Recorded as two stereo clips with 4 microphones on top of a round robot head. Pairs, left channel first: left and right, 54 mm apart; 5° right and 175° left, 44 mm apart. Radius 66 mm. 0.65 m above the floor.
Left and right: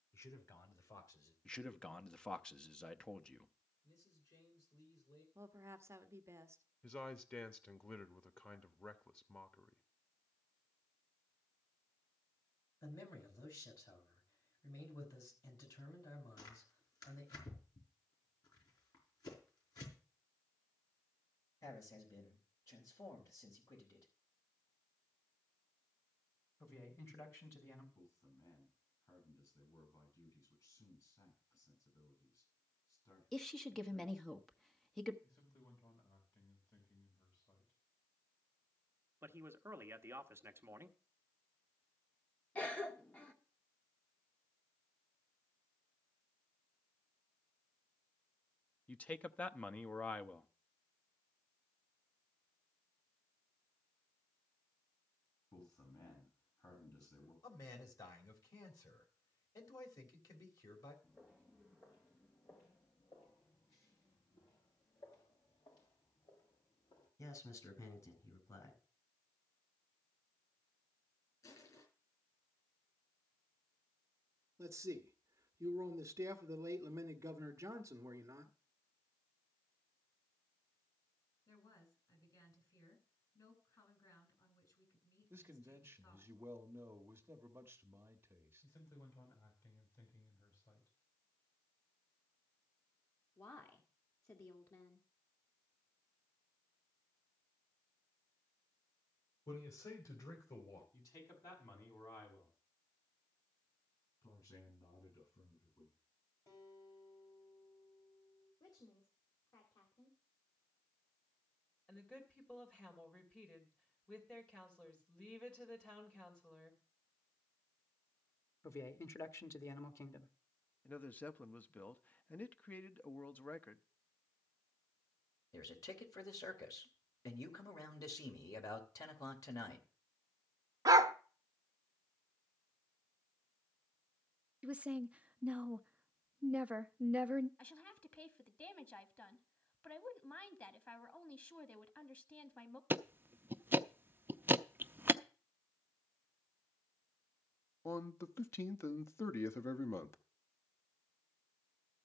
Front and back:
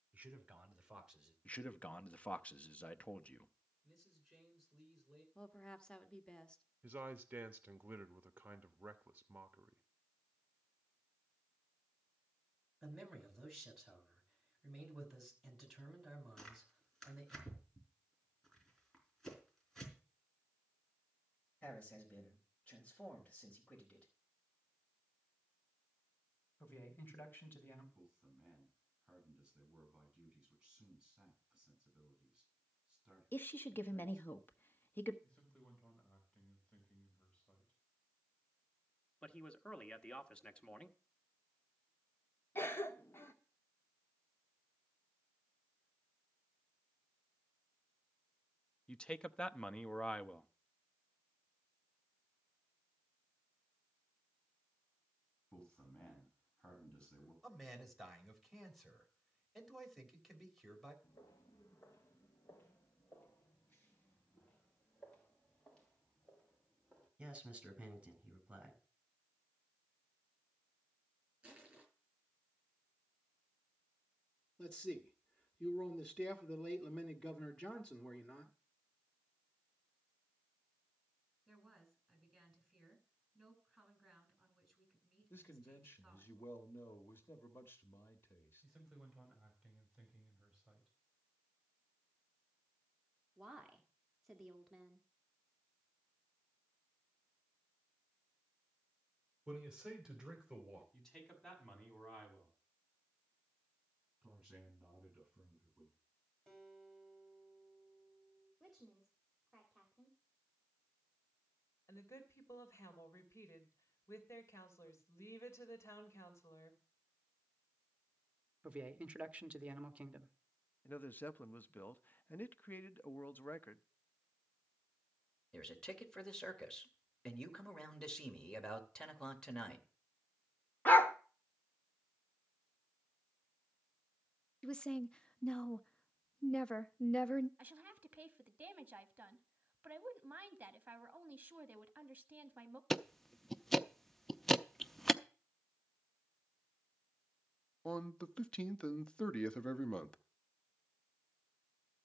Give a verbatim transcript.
You should have gone to the foxes. You should have gone to the foxes, as I told you. Missus James Lee's late. Well, perhaps that would be best. His eyes danced and glittered with a kind of reckless mockery. The memory of those ships, however, remained with us and determined our minds on the... Paris has been transformed since he quitted it. Cuvier, Introduction to the Animal. Both the men, hardened as they were by duties which soon sapped the sensibilities, started... If she should give him any hope, he could... He simply went on acting and thinking in her sight. But he was early at the office next morning. You take up that money or I will. Both the men, hardened as they were... A man is dying of cancer. And do I think it can be cured by... Yes, Mister Pennington, he replied. Let's see. You were on the staff of the late lamented Governor Johnson, were you not? There was, I began to fear, no common ground on which we could meet. This convention, as you well know, was never much to my taste. He simply went on acting and thinking in her sight. Why? Said the old man. When he essayed to drink the water... You take up that money or I will. Tarzan nodded affirmatively. Which news? Cried Catherine. And the good people of Hamel repeated with their counselors, leave it to the town councillor. Cuvier, Introduction to the Animal Kingdom. Another Zeppelin was built, and it created a world's record. There's a ticket for the circus, and you come around to see me about ten o'clock tonight. He was saying, no, never, never. I shall have to pay for the damage I've done, but I wouldn't mind that if I were only sure they would understand my mo- On the fifteenth and thirtieth of every month.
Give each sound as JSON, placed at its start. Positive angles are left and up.
{"t": 0.1, "sound": "a man speaking", "azimuth_deg": 120, "distance_m": 2.5}
{"t": 1.4, "sound": "a man speaking", "azimuth_deg": 30, "distance_m": 0.8}
{"t": 3.8, "sound": "a man speaking", "azimuth_deg": 90, "distance_m": 8.5}
{"t": 5.3, "sound": "a woman speaking", "azimuth_deg": -70, "distance_m": 1.1}
{"t": 6.8, "sound": "a man speaking", "azimuth_deg": 135, "distance_m": 0.9}
{"t": 12.8, "sound": "a man speaking", "azimuth_deg": 90, "distance_m": 6.0}
{"t": 16.4, "sound": "tearing paper", "azimuth_deg": 75, "distance_m": 4.0}
{"t": 21.6, "sound": "a man speaking", "azimuth_deg": 65, "distance_m": 4.0}
{"t": 26.6, "sound": "a man speaking", "azimuth_deg": 45, "distance_m": 3.5}
{"t": 27.9, "sound": "a man speaking", "azimuth_deg": 100, "distance_m": 7.5}
{"t": 33.3, "sound": "a woman speaking", "azimuth_deg": 10, "distance_m": 1.4}
{"t": 35.2, "sound": "a man speaking", "azimuth_deg": 65, "distance_m": 4.0}
{"t": 39.2, "sound": "a man speaking", "azimuth_deg": -65, "distance_m": 1.0}
{"t": 42.5, "sound": "a cough", "azimuth_deg": 25, "distance_m": 1.9}
{"t": 48.9, "sound": "a man speaking", "azimuth_deg": 50, "distance_m": 0.8}
{"t": 55.5, "sound": "a man speaking", "azimuth_deg": 65, "distance_m": 5.0}
{"t": 57.4, "sound": "a man speaking", "azimuth_deg": 85, "distance_m": 3.5}
{"t": 61.0, "sound": "footsteps", "azimuth_deg": 20, "distance_m": 2.5}
{"t": 67.2, "sound": "a man speaking", "azimuth_deg": 110, "distance_m": 4.5}
{"t": 71.4, "sound": "crushing", "azimuth_deg": 110, "distance_m": 6.5}
{"t": 74.6, "sound": "a man speaking", "azimuth_deg": -75, "distance_m": 1.1}
{"t": 81.5, "sound": "a woman speaking", "azimuth_deg": 90, "distance_m": 9.0}
{"t": 85.3, "sound": "a man speaking", "azimuth_deg": -35, "distance_m": 1.4}
{"t": 88.6, "sound": "a man speaking", "azimuth_deg": 90, "distance_m": 4.5}
{"t": 93.4, "sound": "a woman speaking", "azimuth_deg": 95, "distance_m": 1.7}
{"t": 99.5, "sound": "a man speaking", "azimuth_deg": 105, "distance_m": 3.0}
{"t": 100.9, "sound": "a man speaking", "azimuth_deg": 75, "distance_m": 5.5}
{"t": 104.2, "sound": "a man speaking", "azimuth_deg": 100, "distance_m": 8.0}
{"t": 106.5, "sound": "a guitar", "azimuth_deg": 75, "distance_m": 5.0}
{"t": 108.6, "sound": "a woman speaking", "azimuth_deg": 90, "distance_m": 2.5}
{"t": 111.9, "sound": "a woman speaking", "azimuth_deg": 15, "distance_m": 3.0}
{"t": 118.6, "sound": "a man speaking", "azimuth_deg": 115, "distance_m": 1.1}
{"t": 120.8, "sound": "a man speaking", "azimuth_deg": 35, "distance_m": 0.7}
{"t": 125.5, "sound": "a man speaking", "azimuth_deg": 70, "distance_m": 2.0}
{"t": 130.8, "sound": "a dog barking", "azimuth_deg": -65, "distance_m": 0.8}
{"t": 134.6, "sound": "a woman speaking", "azimuth_deg": -50, "distance_m": 0.5}
{"t": 137.6, "sound": "a woman speaking", "azimuth_deg": 140, "distance_m": 1.3}
{"t": 142.9, "sound": "ticking", "azimuth_deg": -85, "distance_m": 0.5}
{"t": 147.8, "sound": "a man speaking", "azimuth_deg": 65, "distance_m": 1.0}